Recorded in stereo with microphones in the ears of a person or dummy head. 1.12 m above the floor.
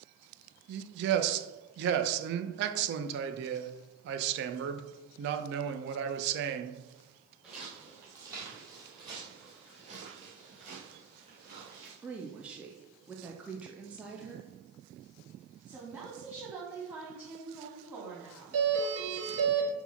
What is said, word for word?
Yes, yes, an excellent idea, I stammered, not knowing what I was saying. Free was she, with that creature inside her? So Mousy should only find Tim's on the floor now.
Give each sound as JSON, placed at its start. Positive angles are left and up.
{"t": 0.7, "sound": "a man speaking", "side_deg": -65, "distance_m": 0.8}
{"t": 7.4, "sound": "footsteps", "side_deg": 0, "distance_m": 2.5}
{"t": 12.0, "sound": "a woman speaking", "side_deg": -10, "distance_m": 0.7}
{"t": 15.7, "sound": "a woman speaking", "side_deg": -10, "distance_m": 3.0}
{"t": 18.5, "sound": "a doorbell", "side_deg": -80, "distance_m": 3.0}